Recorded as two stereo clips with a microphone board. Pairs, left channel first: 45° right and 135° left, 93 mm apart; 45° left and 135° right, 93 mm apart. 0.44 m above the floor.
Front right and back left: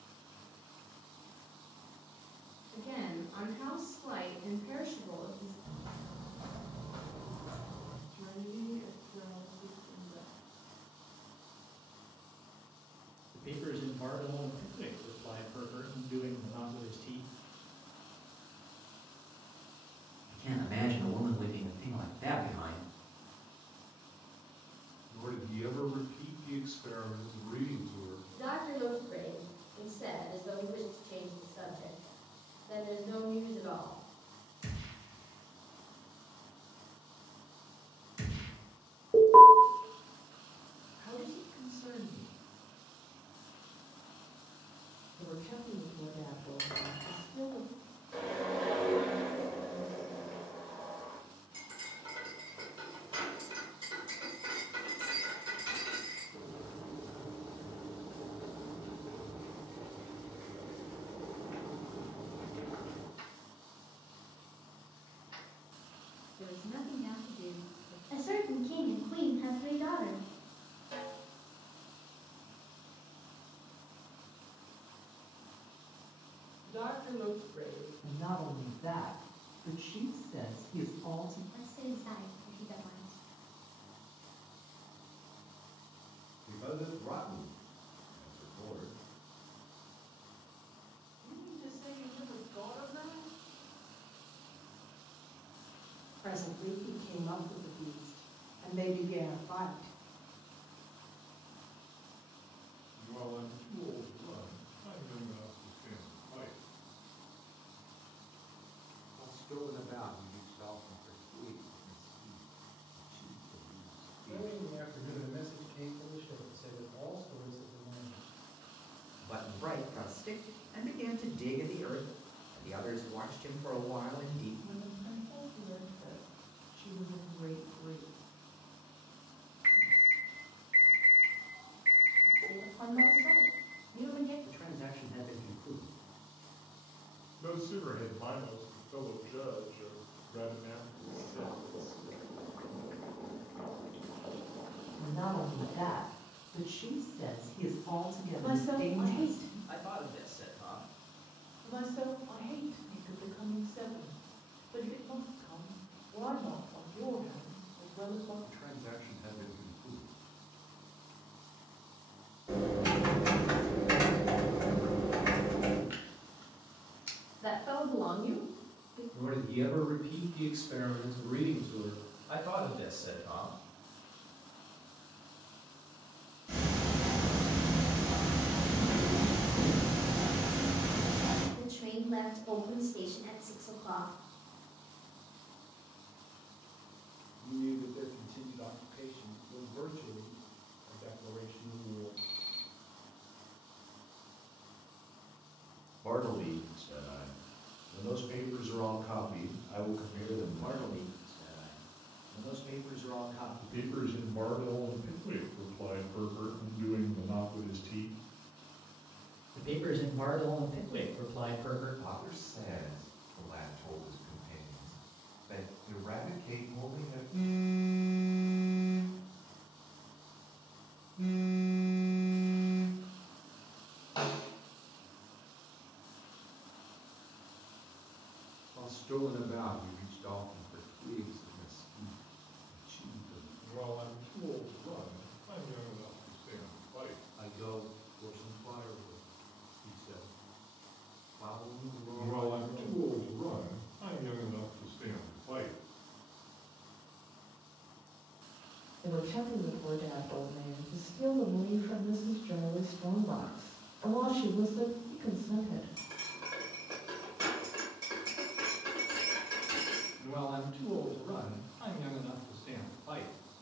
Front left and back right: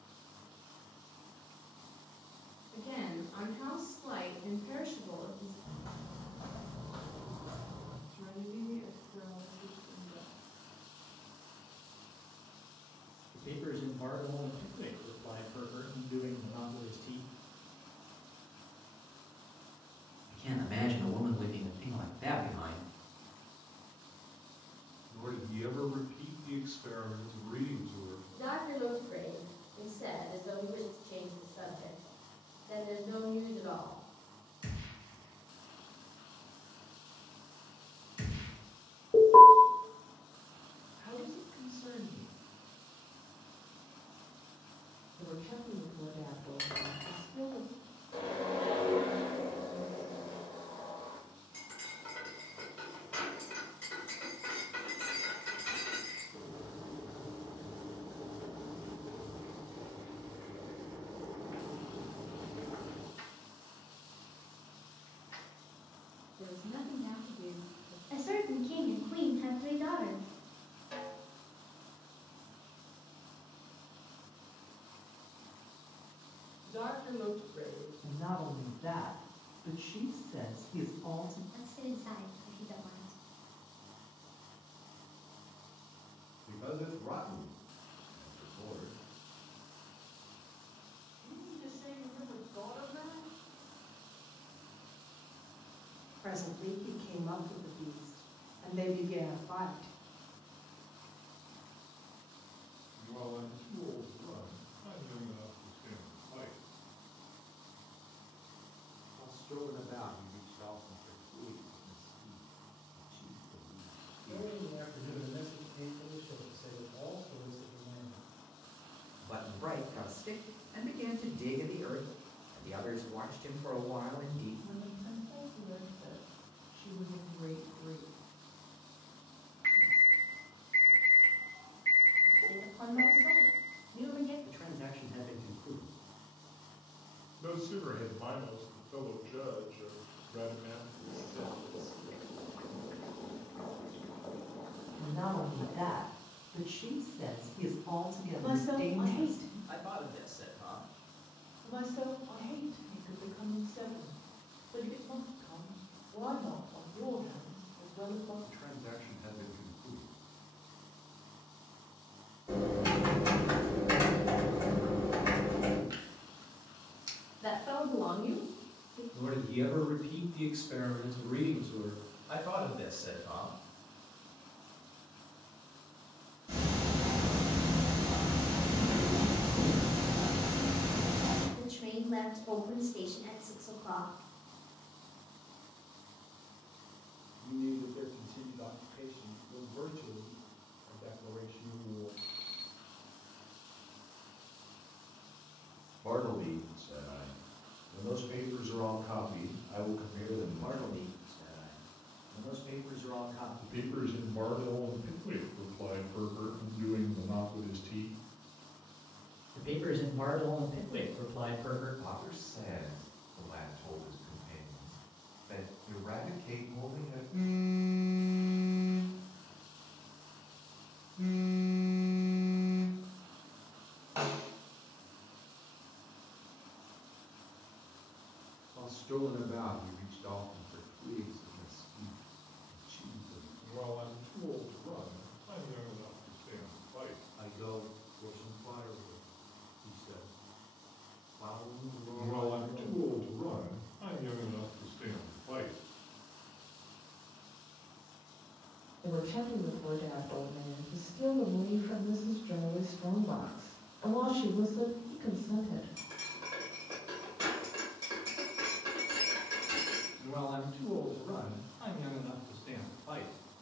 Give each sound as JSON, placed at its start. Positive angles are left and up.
{"t": 2.7, "sound": "a woman speaking", "azimuth_deg": 90, "distance_m": 1.1}
{"t": 5.7, "sound": "footsteps", "azimuth_deg": 95, "distance_m": 1.0}
{"t": 8.1, "sound": "a woman speaking", "azimuth_deg": 150, "distance_m": 1.6}
{"t": 13.3, "sound": "a man speaking", "azimuth_deg": 55, "distance_m": 0.8}
{"t": 20.3, "sound": "a man speaking", "azimuth_deg": 140, "distance_m": 0.9}
{"t": 25.1, "sound": "a man speaking", "azimuth_deg": -90, "distance_m": 0.9}
{"t": 28.3, "sound": "a woman speaking", "azimuth_deg": 55, "distance_m": 1.5}
{"t": 34.6, "sound": "a gunshot", "azimuth_deg": -170, "distance_m": 1.6}
{"t": 39.1, "sound": "an alarm", "azimuth_deg": 70, "distance_m": 0.8}
{"t": 41.0, "sound": "a man speaking", "azimuth_deg": 95, "distance_m": 0.9}
{"t": 45.2, "sound": "a woman speaking", "azimuth_deg": -30, "distance_m": 1.3}
{"t": 46.6, "sound": "dishes clattering", "azimuth_deg": -15, "distance_m": 0.6}
{"t": 48.1, "sound": "a whoosh", "azimuth_deg": 40, "distance_m": 0.8}
{"t": 51.5, "sound": "cutlery clinking", "azimuth_deg": 115, "distance_m": 1.2}
{"t": 56.3, "sound": "boiling", "azimuth_deg": -165, "distance_m": 1.2}
{"t": 63.2, "sound": "keys jangling", "azimuth_deg": 110, "distance_m": 1.3}
{"t": 66.4, "sound": "a woman speaking", "azimuth_deg": -160, "distance_m": 1.5}
{"t": 68.1, "sound": "a woman speaking", "azimuth_deg": -60, "distance_m": 0.9}
{"t": 70.9, "sound": "a snare drum", "azimuth_deg": 130, "distance_m": 0.8}
{"t": 76.7, "sound": "a woman speaking", "azimuth_deg": 125, "distance_m": 1.6}
{"t": 78.0, "sound": "a woman speaking", "azimuth_deg": -5, "distance_m": 1.1}
{"t": 81.5, "sound": "a woman speaking", "azimuth_deg": -70, "distance_m": 0.9}
{"t": 86.5, "sound": "a man speaking", "azimuth_deg": 180, "distance_m": 1.4}
{"t": 91.2, "sound": "a woman speaking", "azimuth_deg": 155, "distance_m": 1.8}
{"t": 96.2, "sound": "a woman speaking", "azimuth_deg": -45, "distance_m": 1.0}
{"t": 103.0, "sound": "a man speaking", "azimuth_deg": 85, "distance_m": 1.1}
{"t": 109.2, "sound": "a man speaking", "azimuth_deg": 85, "distance_m": 1.2}
{"t": 114.3, "sound": "a man speaking", "azimuth_deg": 70, "distance_m": 1.4}
{"t": 119.2, "sound": "a man speaking", "azimuth_deg": -155, "distance_m": 0.8}
{"t": 124.6, "sound": "a woman speaking", "azimuth_deg": 90, "distance_m": 1.7}
{"t": 129.6, "sound": "an alarm", "azimuth_deg": 80, "distance_m": 1.4}
{"t": 132.5, "sound": "a woman speaking", "azimuth_deg": 135, "distance_m": 1.7}
{"t": 134.4, "sound": "a man speaking", "azimuth_deg": -55, "distance_m": 0.7}
{"t": 137.4, "sound": "a man speaking", "azimuth_deg": -55, "distance_m": 0.9}
{"t": 140.9, "sound": "boiling", "azimuth_deg": 80, "distance_m": 0.8}
{"t": 145.0, "sound": "a woman speaking", "azimuth_deg": -30, "distance_m": 1.3}
{"t": 148.4, "sound": "a woman speaking", "azimuth_deg": 180, "distance_m": 1.1}
{"t": 149.7, "sound": "a man speaking", "azimuth_deg": -175, "distance_m": 0.7}
{"t": 151.6, "sound": "a woman speaking", "azimuth_deg": 60, "distance_m": 1.3}
{"t": 158.4, "sound": "a man speaking", "azimuth_deg": 100, "distance_m": 0.8}
{"t": 162.5, "sound": "typing on a keyboard", "azimuth_deg": 180, "distance_m": 1.8}
{"t": 165.9, "sound": "tearing paper", "azimuth_deg": -165, "distance_m": 0.7}
{"t": 167.4, "sound": "a woman speaking", "azimuth_deg": 105, "distance_m": 1.4}
{"t": 169.1, "sound": "a man speaking", "azimuth_deg": 125, "distance_m": 1.6}
{"t": 172.3, "sound": "a man speaking", "azimuth_deg": 120, "distance_m": 1.4}
{"t": 176.5, "sound": "ticking", "azimuth_deg": -175, "distance_m": 1.3}
{"t": 181.6, "sound": "a woman speaking", "azimuth_deg": 145, "distance_m": 1.0}
{"t": 187.4, "sound": "a man speaking", "azimuth_deg": 85, "distance_m": 1.2}
{"t": 192.2, "sound": "an alarm clock", "azimuth_deg": 115, "distance_m": 0.8}
{"t": 196.0, "sound": "a man speaking", "azimuth_deg": -140, "distance_m": 0.9}
{"t": 200.6, "sound": "a man speaking", "azimuth_deg": -155, "distance_m": 1.2}
{"t": 203.6, "sound": "a man speaking", "azimuth_deg": 160, "distance_m": 1.6}
{"t": 209.6, "sound": "a man speaking", "azimuth_deg": 155, "distance_m": 1.7}
{"t": 212.0, "sound": "a man speaking", "azimuth_deg": 120, "distance_m": 1.5}
{"t": 217.3, "sound": "a phone buzzing", "azimuth_deg": 170, "distance_m": 1.3}
{"t": 224.2, "sound": "a snare drum", "azimuth_deg": -75, "distance_m": 0.6}
{"t": 228.8, "sound": "a man speaking", "azimuth_deg": -140, "distance_m": 1.2}
{"t": 233.6, "sound": "a man speaking", "azimuth_deg": 175, "distance_m": 0.9}
{"t": 237.4, "sound": "a man speaking", "azimuth_deg": 70, "distance_m": 1.2}
{"t": 242.1, "sound": "a man speaking", "azimuth_deg": 130, "distance_m": 0.7}
{"t": 249.0, "sound": "a woman speaking", "azimuth_deg": 85, "distance_m": 1.2}
{"t": 256.0, "sound": "cutlery clinking", "azimuth_deg": 180, "distance_m": 1.2}
{"t": 260.2, "sound": "a man speaking", "azimuth_deg": 80, "distance_m": 0.9}